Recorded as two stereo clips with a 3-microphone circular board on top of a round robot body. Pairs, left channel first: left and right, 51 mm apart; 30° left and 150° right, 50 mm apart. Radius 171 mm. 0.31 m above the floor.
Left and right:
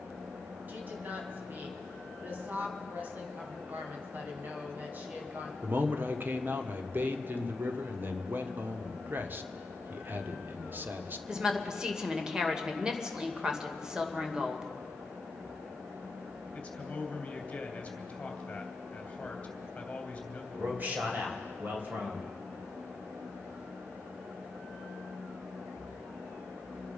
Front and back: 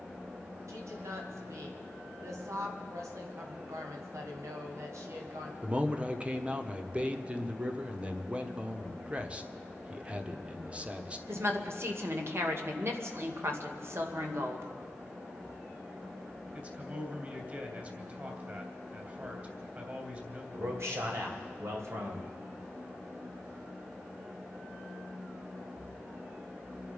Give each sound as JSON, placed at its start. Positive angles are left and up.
{"t": 0.7, "sound": "a woman speaking", "azimuth_deg": -140, "distance_m": 3.5}
{"t": 5.6, "sound": "a man speaking", "azimuth_deg": -100, "distance_m": 1.5}
{"t": 11.3, "sound": "a woman speaking", "azimuth_deg": -160, "distance_m": 2.5}
{"t": 16.5, "sound": "a man speaking", "azimuth_deg": 155, "distance_m": 3.0}
{"t": 20.5, "sound": "a man speaking", "azimuth_deg": -140, "distance_m": 3.0}